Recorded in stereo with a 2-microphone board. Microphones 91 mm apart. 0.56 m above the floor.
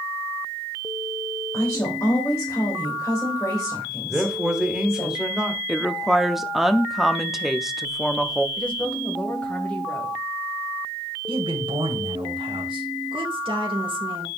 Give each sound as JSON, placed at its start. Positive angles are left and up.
{"t": 1.5, "sound": "a woman speaking", "side_deg": 25, "distance_m": 3.5}
{"t": 4.1, "sound": "a man speaking", "side_deg": -5, "distance_m": 1.5}
{"t": 5.7, "sound": "a woman speaking", "side_deg": 0, "distance_m": 0.6}
{"t": 8.6, "sound": "a woman speaking", "side_deg": 15, "distance_m": 2.5}
{"t": 11.3, "sound": "a man speaking", "side_deg": -70, "distance_m": 2.5}
{"t": 13.1, "sound": "a woman speaking", "side_deg": -70, "distance_m": 1.9}